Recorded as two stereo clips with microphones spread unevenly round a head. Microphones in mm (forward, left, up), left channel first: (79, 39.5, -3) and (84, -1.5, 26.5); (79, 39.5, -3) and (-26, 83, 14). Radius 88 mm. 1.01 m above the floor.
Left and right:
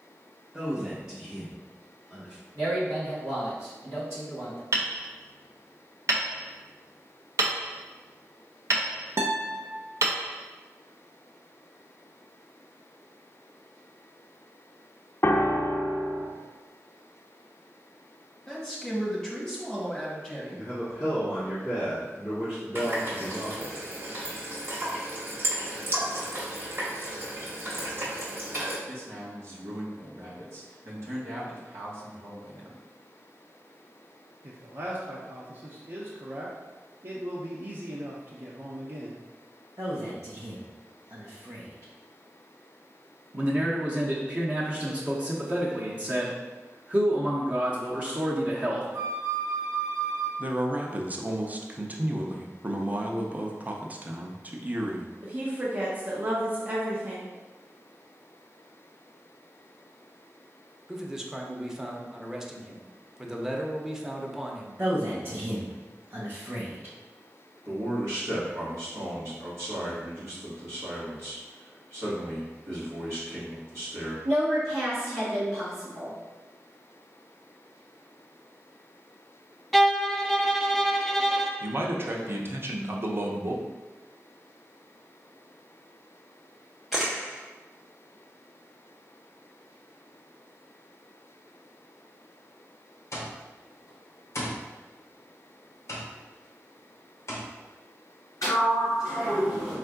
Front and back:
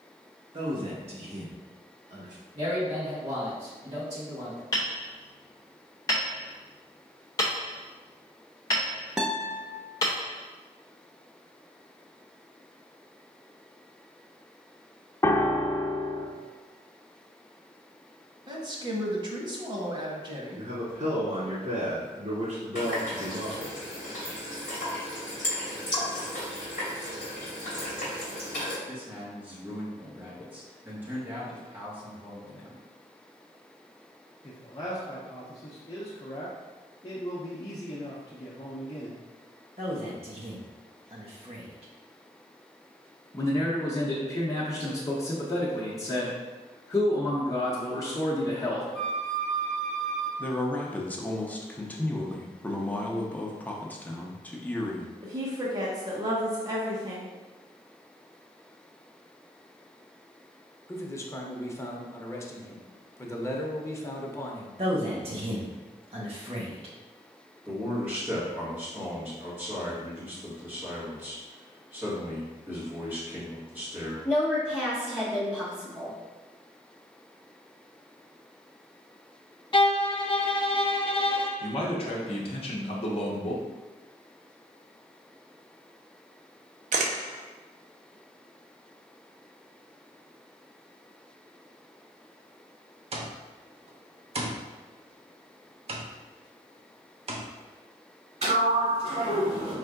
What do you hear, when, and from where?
0.5 s a man speaking: 150° left, 0.8 m; by 2.4 s 170° left, 1.6 m
2.5 s a man speaking: 145° right, 1.6 m
4.7 s hammering: 90° right, 0.6 m
9.2 s a guitar: 105° right, 0.6 m
15.2 s a piano: 40° left, 0.6 m
18.5 s a man speaking: 115° left, 1.1 m
20.5 s a man speaking: 145° left, 1.8 m
22.8 s a running tap: 75° right, 1.4 m
28.9 s a man speaking: 125° right, 1.0 m
34.4 s a man speaking: 35° right, 0.7 m
39.8 s a man speaking: 145° right, 0.7 m
43.3 s a man speaking: 5° left, 0.8 m
48.9 s a flute: 100° right, 1.1 m
50.4 s a man speaking: 10° left, 0.6 m
55.2 s a woman speaking: 175° left, 0.7 m
60.9 s a man speaking: 25° left, 0.8 m
64.8 s a man speaking: 160° right, 0.8 m
67.7 s a man speaking: 125° right, 1.7 m
74.2 s a woman speaking: 105° right, 1.3 m
79.7 s a violin: 20° left, 0.6 m
81.6 s a man speaking: 35° right, 0.8 m
86.9 s a camera shutter: 170° left, 0.5 m
93.1 s an alarm clock: 125° left, 0.7 m
98.4 s a sliding door: 145° left, 1.8 m